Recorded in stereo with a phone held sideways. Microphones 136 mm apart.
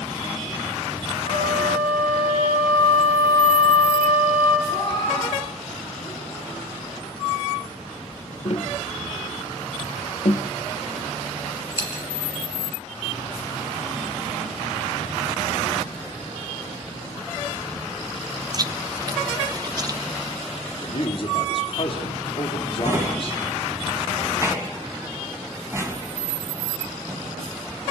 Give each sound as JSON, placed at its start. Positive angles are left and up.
{"t": 1.2, "sound": "a flute", "side_deg": 65, "distance_m": 9.5}
{"t": 4.7, "sound": "a cat meowing", "side_deg": 45, "distance_m": 7.0}
{"t": 8.4, "sound": "tapping", "side_deg": 55, "distance_m": 1.0}
{"t": 11.8, "sound": "a dropped coin", "side_deg": 25, "distance_m": 3.5}
{"t": 18.5, "sound": "chewing", "side_deg": -30, "distance_m": 0.8}
{"t": 20.8, "sound": "a man speaking", "side_deg": 45, "distance_m": 4.0}
{"t": 22.8, "sound": "a drawer", "side_deg": -20, "distance_m": 4.0}